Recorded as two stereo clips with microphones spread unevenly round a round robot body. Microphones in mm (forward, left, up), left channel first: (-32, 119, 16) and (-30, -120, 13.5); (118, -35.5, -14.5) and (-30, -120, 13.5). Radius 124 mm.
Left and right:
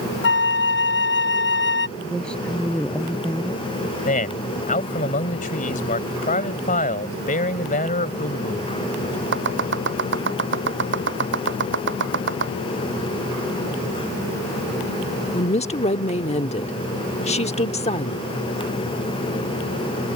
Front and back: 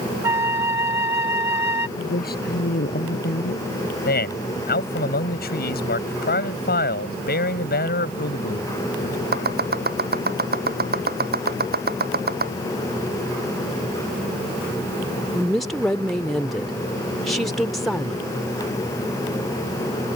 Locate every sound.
0.2 s a flute: 130° left
2.0 s a woman speaking: 5° left
4.0 s a man speaking: 35° left
9.3 s chopping: 130° right
15.3 s a woman speaking: 95° left